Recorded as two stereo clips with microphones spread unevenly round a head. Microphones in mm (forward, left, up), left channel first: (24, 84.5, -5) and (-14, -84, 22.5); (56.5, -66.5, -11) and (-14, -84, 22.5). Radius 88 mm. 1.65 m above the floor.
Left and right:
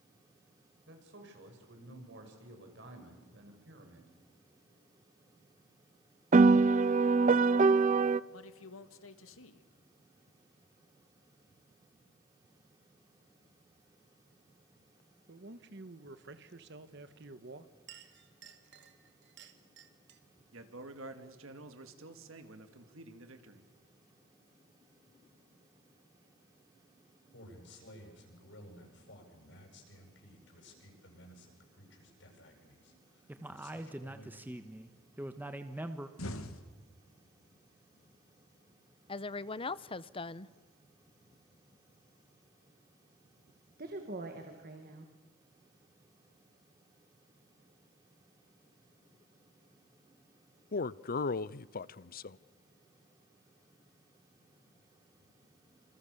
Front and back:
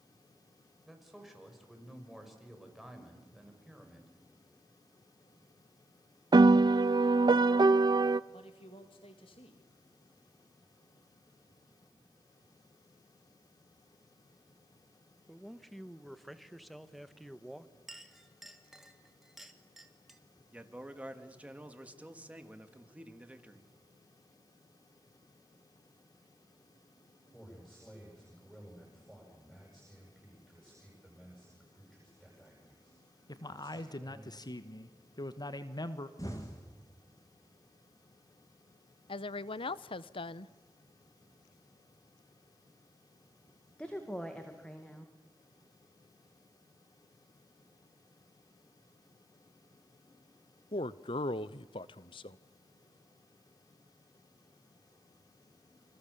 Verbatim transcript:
That socialist would no more steal a diamond than a pyramid. What if you won't stay to see? Well, won't you refresh yourself after your walk? Yet Beauregard and his generals were still sanguine of completing the victory. Horde of slaves and guerrilla men fought in mad stampede to escape the menace of the creature's death agonies. If my eyes did not deceive me, there was not a member. As everyone else has done. Did her boy ever pray now? Poor girl, he thought to himself.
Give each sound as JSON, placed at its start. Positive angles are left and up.
{"t": 0.9, "sound": "a man speaking", "azimuth_deg": -80, "distance_m": 6.0}
{"t": 6.3, "sound": "a piano", "azimuth_deg": -150, "distance_m": 0.6}
{"t": 8.3, "sound": "a man speaking", "azimuth_deg": 65, "distance_m": 1.9}
{"t": 15.3, "sound": "a man speaking", "azimuth_deg": -80, "distance_m": 1.7}
{"t": 17.9, "sound": "a clink", "azimuth_deg": -90, "distance_m": 2.0}
{"t": 20.5, "sound": "a man speaking", "azimuth_deg": -95, "distance_m": 2.5}
{"t": 27.3, "sound": "a man speaking", "azimuth_deg": 105, "distance_m": 8.5}
{"t": 33.3, "sound": "a man speaking", "azimuth_deg": -30, "distance_m": 1.2}
{"t": 36.2, "sound": "an explosion", "azimuth_deg": 85, "distance_m": 2.0}
{"t": 39.1, "sound": "a woman speaking", "azimuth_deg": 15, "distance_m": 0.7}
{"t": 43.8, "sound": "a woman speaking", "azimuth_deg": -65, "distance_m": 2.5}
{"t": 50.7, "sound": "a man speaking", "azimuth_deg": 35, "distance_m": 0.6}